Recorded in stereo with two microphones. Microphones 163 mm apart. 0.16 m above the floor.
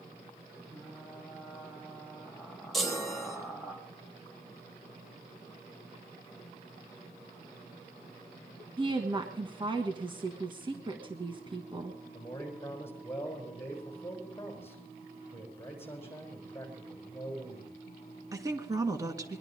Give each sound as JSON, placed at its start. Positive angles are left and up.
{"t": 0.7, "sound": "frying", "side_deg": 0, "distance_m": 5.0}
{"t": 2.7, "sound": "a chime", "side_deg": 0, "distance_m": 3.5}
{"t": 8.8, "sound": "a woman speaking", "side_deg": -30, "distance_m": 1.4}
{"t": 12.1, "sound": "a man speaking", "side_deg": 15, "distance_m": 7.0}
{"t": 18.3, "sound": "a woman speaking", "side_deg": -20, "distance_m": 1.8}